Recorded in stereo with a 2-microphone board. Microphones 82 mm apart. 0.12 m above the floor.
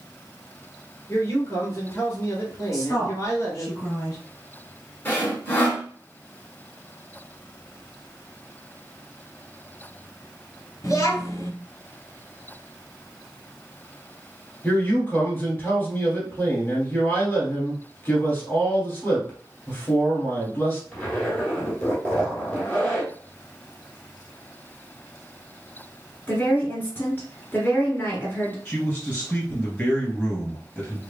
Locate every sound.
1.1 s a man speaking: 30° left (ahead or behind), 1.3 m
2.7 s a woman speaking: 30° left (ahead or behind), 1.9 m
5.0 s sawing: 25° left (ahead or behind), 1.2 m
10.8 s a child speaking: 40° left (ahead or behind), 1.3 m
14.6 s a man speaking: 20° left (ahead or behind), 1.6 m
20.9 s a zipper: 10° left (ahead or behind), 1.7 m
26.3 s a woman speaking: 20° left (ahead or behind), 2 m
28.6 s a man speaking: 15° left (ahead or behind), 2 m